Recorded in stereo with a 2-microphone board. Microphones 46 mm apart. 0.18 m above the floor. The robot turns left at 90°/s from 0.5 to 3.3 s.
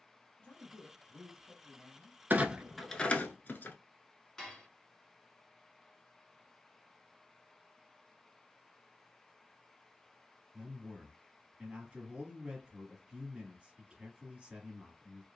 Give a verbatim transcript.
No word, and after holding Redcoat a few minutes he carefully set him up in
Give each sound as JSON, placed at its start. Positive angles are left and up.
{"t": 0.4, "sound": "a man speaking", "azimuth_deg": 115, "distance_m": 1.1}
{"t": 2.3, "sound": "a clunk", "side_deg": -45, "distance_m": 0.5}
{"t": 4.4, "sound": "dishes clattering", "side_deg": 10, "distance_m": 1.2}
{"t": 10.5, "sound": "a man speaking", "side_deg": -25, "distance_m": 1.6}